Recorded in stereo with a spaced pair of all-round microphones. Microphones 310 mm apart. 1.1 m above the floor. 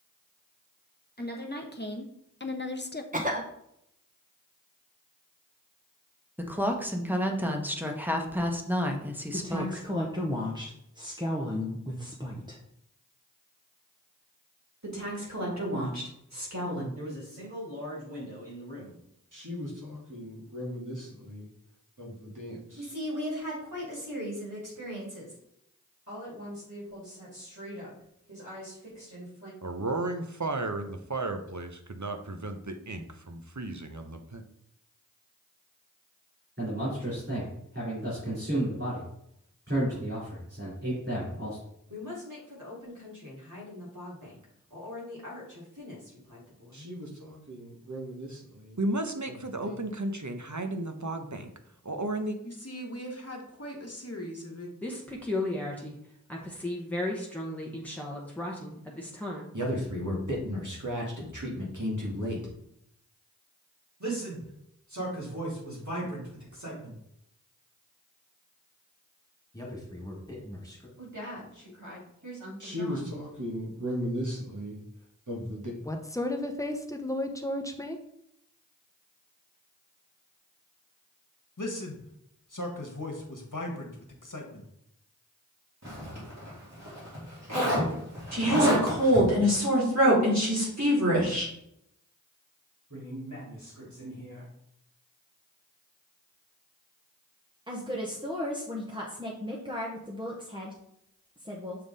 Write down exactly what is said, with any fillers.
Another night came, and another still. The clocks in Carentan struck half past nine as he the spoke. The tax collector watched, scowling with spite. The tax collector watched, scowling. There was a single large window in the room. She was talking reminiscently of the dance. You see, we have had quite a series of experiences. All at once, Leopold sat straight up, his eyes fixed in flame. A roaring fire in the fireplace could not prevent the ink from freezing on the pen. And the monstrous thing, having thus consumed the body, turned to the offerings and ate them also. We must make for the open country and hide in the fog bank, or in the arch of Finis, replied the boy. She was talking reminiscently. We must make for the open country and hide in the fog bank, or in the... You see, we have had quite a series of it. This peculiarity I perceived very strongly in Charlotte's writing at this time. The other three were bitten or scratched and treatment came too late. Listen! Sarka's voice was vibrant with excitement. The other three were bitten or scratched. Oh, Dad, she cried. Here's Uncle She John. was talking reminiscently of the day. What sort of a face did Lloyd George make? Listen! Sarka's voice was vibrant with excitement. She has a cold and a sore throat, and she's feverish. Bringing manuscripts in here. As good as Thor's when he caught Snake Midgard with the bullock's head, said Wolf.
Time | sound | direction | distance
1.2 | a woman speaking | 30° left (ahead or behind) | 1.5 m
3.1 | a cough | 25° right (ahead or behind) | 0.6 m
6.4 | a woman speaking | 5° right (ahead or behind) | 0.9 m
9.3 | a woman speaking | 15° right (ahead or behind) | 0.8 m
14.8 | a woman speaking | 60° right (ahead or behind) | 2.0 m
16.9 | a man speaking | 50° right (ahead or behind) | 3.5 m
19.3 | a man speaking | 80° right | 2.0 m
22.8 | a woman speaking | 80° right | 3 m
26.1 | a woman speaking | 60° right (ahead or behind) | 3.5 m
29.6 | a man speaking | 65° right (ahead or behind) | 0.6 m
36.6 | a man speaking | 40° right (ahead or behind) | 3.5 m
41.9 | a woman speaking | 75° right (ahead or behind) | 2.5 m
46.7 | a man speaking | 65° right (ahead or behind) | 1.4 m
48.8 | a woman speaking | 65° right (ahead or behind) | 0.7 m
52.4 | a woman speaking | 50° left (ahead or behind) | 1.2 m
54.8 | a woman speaking | 5° left (ahead or behind) | 0.8 m
59.5 | a man speaking | 75° right (ahead or behind) | 2.0 m
64.0 | a man speaking | 65° right (ahead or behind) | 3 m
69.5 | a man speaking | 10° left (ahead or behind) | 1.9 m
71.0 | a woman speaking | 70° right (ahead or behind) | 2.5 m
72.6 | a man speaking | 75° right (ahead or behind) | 1.4 m
75.8 | a woman speaking | 10° left (ahead or behind) | 0.6 m
81.6 | a man speaking | 80° left | 1.2 m
85.8 | a zipper | 60° right (ahead or behind) | 2.5 m
88.3 | a woman speaking | 55° right (ahead or behind) | 3.5 m
92.9 | a man speaking | 65° right (ahead or behind) | 2 m
97.7 | a woman speaking | 15° right (ahead or behind) | 0.9 m